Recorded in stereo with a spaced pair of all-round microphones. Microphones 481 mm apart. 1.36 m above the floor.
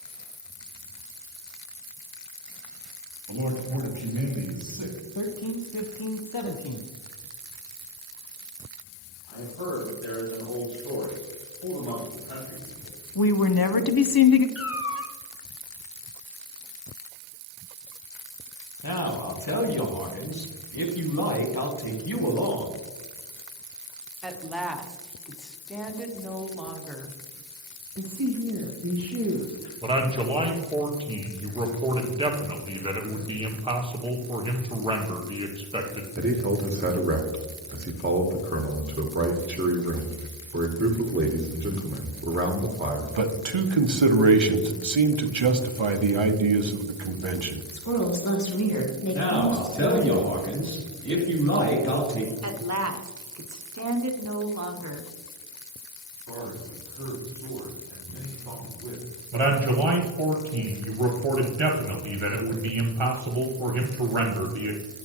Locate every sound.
3.3 s a man speaking: 40° right (ahead or behind), 1.6 m
5.2 s a man speaking: 45° left (ahead or behind), 0.6 m
9.3 s a man speaking: 60° left (ahead or behind), 1.8 m
13.2 s a woman speaking: 50° left (ahead or behind), 0.6 m
14.6 s a cat meowing: 30° left (ahead or behind), 0.9 m
18.8 s a man speaking: 45° left (ahead or behind), 1.3 m
24.2 s a woman speaking: centre (ahead or behind), 0.9 m
28.0 s a woman speaking: 20° right (ahead or behind), 1.5 m
29.8 s a man speaking: 10° right (ahead or behind), 1.1 m
36.2 s a man speaking: 20° right (ahead or behind), 0.8 m
43.2 s a man speaking: 70° right (ahead or behind), 0.8 m
47.7 s a woman speaking: 35° left (ahead or behind), 1.5 m
49.1 s a man speaking: 25° left (ahead or behind), 3 m
52.4 s a woman speaking: 35° right (ahead or behind), 0.7 m
56.3 s a man speaking: 55° left (ahead or behind), 3.5 m
59.3 s a man speaking: 70° right (ahead or behind), 1.1 m